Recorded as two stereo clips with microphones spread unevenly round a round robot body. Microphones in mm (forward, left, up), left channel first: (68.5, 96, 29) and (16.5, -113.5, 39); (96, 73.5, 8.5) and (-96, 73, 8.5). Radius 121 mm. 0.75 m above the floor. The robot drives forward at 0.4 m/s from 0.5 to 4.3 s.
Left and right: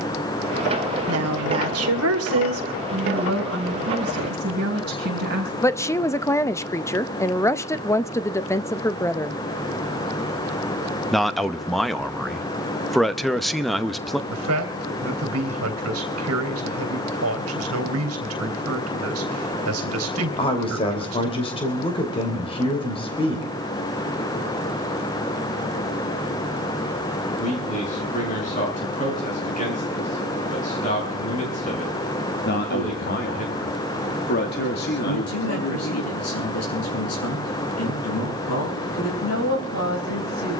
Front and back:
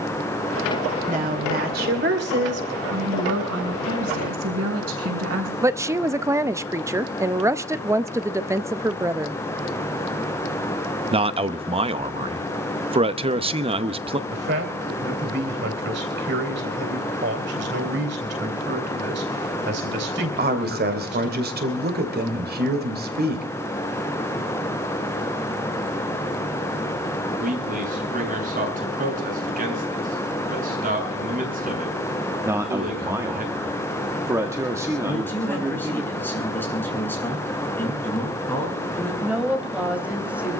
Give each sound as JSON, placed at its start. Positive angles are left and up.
{"t": 1.1, "sound": "a woman speaking", "azimuth_deg": -120, "distance_m": 2.5}
{"t": 2.9, "sound": "a woman speaking", "azimuth_deg": -145, "distance_m": 5.0}
{"t": 5.6, "sound": "a woman speaking", "azimuth_deg": 125, "distance_m": 0.6}
{"t": 11.1, "sound": "a man speaking", "azimuth_deg": 160, "distance_m": 0.8}
{"t": 14.3, "sound": "a man speaking", "azimuth_deg": -130, "distance_m": 3.5}
{"t": 20.4, "sound": "a woman speaking", "azimuth_deg": 145, "distance_m": 3.0}
{"t": 27.4, "sound": "a man speaking", "azimuth_deg": 135, "distance_m": 7.5}
{"t": 32.5, "sound": "a man speaking", "azimuth_deg": 105, "distance_m": 1.9}
{"t": 35.0, "sound": "a man speaking", "azimuth_deg": 80, "distance_m": 9.0}
{"t": 39.2, "sound": "a woman speaking", "azimuth_deg": 95, "distance_m": 5.0}